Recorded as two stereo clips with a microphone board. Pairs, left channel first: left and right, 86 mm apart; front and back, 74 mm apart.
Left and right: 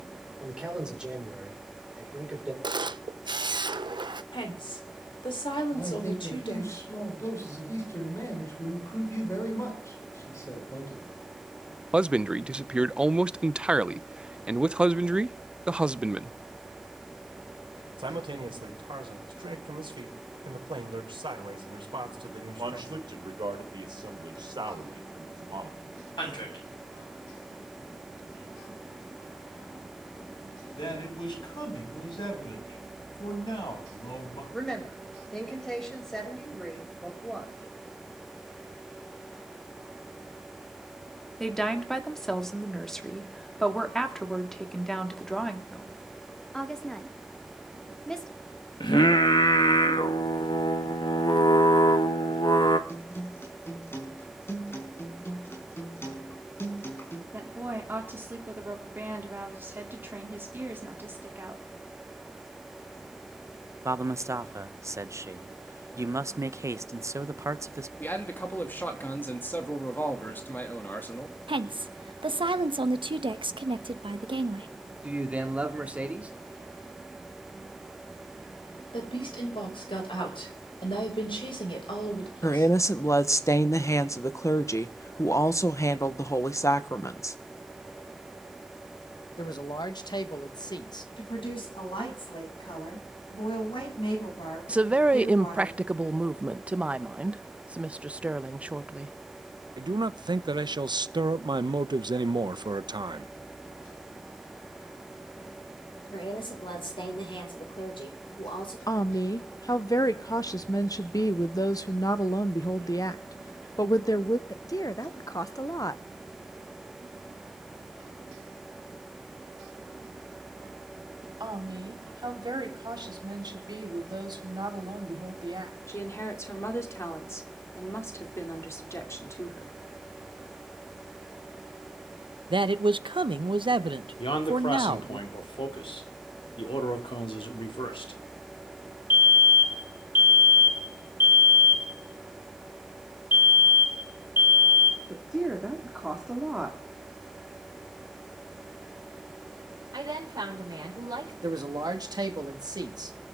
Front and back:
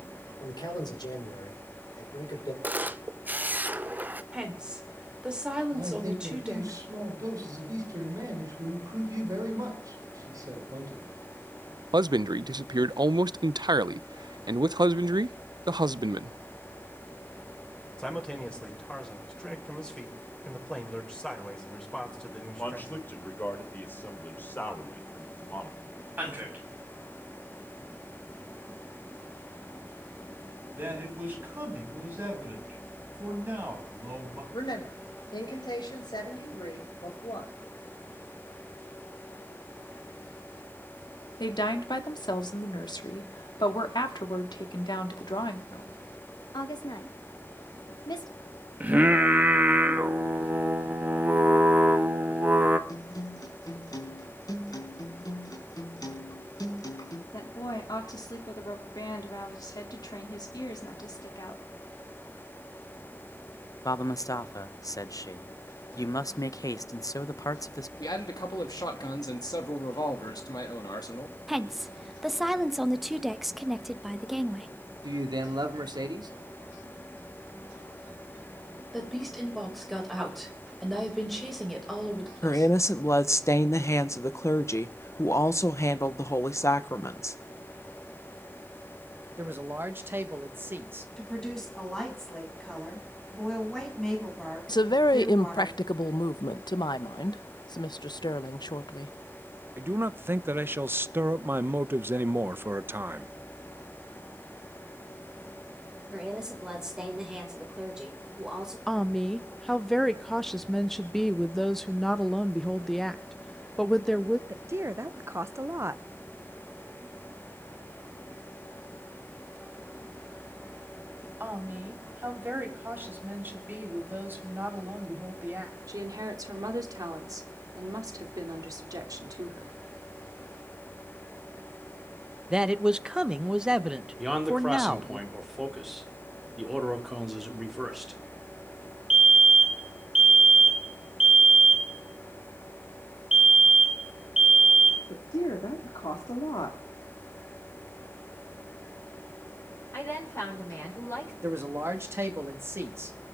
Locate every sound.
0.4 s a man speaking: 10° right, 5 m
2.6 s a camera shutter: 115° right, 0.5 m
4.3 s a woman speaking: 105° left, 4 m
5.7 s a man speaking: 140° left, 9.5 m
11.9 s a man speaking: 170° right, 0.5 m
18.0 s a man speaking: 75° right, 5 m
22.6 s a man speaking: 60° right, 4 m
26.2 s a man speaking: 115° left, 8.5 m
30.8 s a man speaking: 120° left, 7.5 m
34.5 s a woman speaking: 5° left, 6.5 m
41.4 s a woman speaking: 5° left, 2 m
46.5 s a woman speaking: 10° left, 1.9 m
48.8 s singing: 115° left, 1.5 m
52.9 s a guitar: 30° left, 5 m
57.3 s a woman speaking: 25° right, 3 m
63.9 s a man speaking: 35° right, 0.8 m
68.0 s a man speaking: 25° left, 2.5 m
71.5 s a woman speaking: 90° right, 1.3 m
75.0 s a man speaking: 165° right, 2.5 m
78.9 s a woman speaking: 90° left, 6 m
82.4 s a woman speaking: 40° left, 1.0 m
89.4 s a man speaking: 120° left, 1.4 m
91.2 s a woman speaking: 85° left, 7.5 m
94.7 s a woman speaking: 15° right, 0.7 m
99.8 s a man speaking: 120° right, 0.6 m
106.1 s a woman speaking: 100° left, 5.5 m
108.9 s a woman speaking: 85° left, 0.8 m
114.5 s a woman speaking: 130° left, 0.7 m
121.4 s a woman speaking: 120° right, 4 m
125.9 s a woman speaking: 145° left, 3 m
132.5 s a man speaking: 100° right, 0.8 m
134.2 s a man speaking: 95° left, 2.5 m
139.1 s a fire alarm: 100° left, 1.9 m
145.1 s a woman speaking: 5° right, 2 m
149.9 s a woman speaking: 50° right, 5 m
151.4 s a man speaking: 125° right, 2 m